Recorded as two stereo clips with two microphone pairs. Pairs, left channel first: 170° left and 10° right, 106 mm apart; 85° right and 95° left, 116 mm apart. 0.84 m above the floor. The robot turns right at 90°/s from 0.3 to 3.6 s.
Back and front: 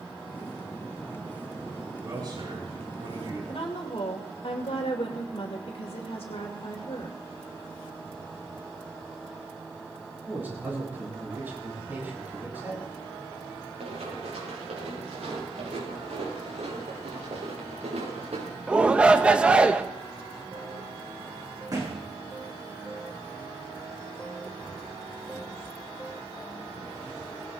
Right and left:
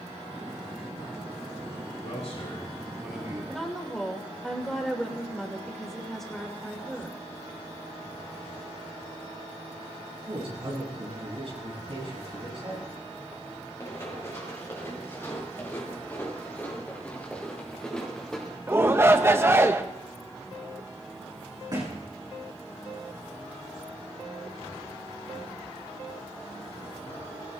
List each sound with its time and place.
2.0 s a man speaking: 80° right, 5 m; by 3.4 s 45° left, 5 m
3.5 s a woman speaking: straight behind, 2.5 m; by 7.2 s 170° right, 2.5 m
10.3 s a man speaking: 60° left, 6 m
13.8 s running footsteps: 20° right, 7.5 m; by 18.5 s 5° left, 3.5 m
18.7 s a shout: 55° left, 0.8 m
21.7 s a thud: 40° left, 6 m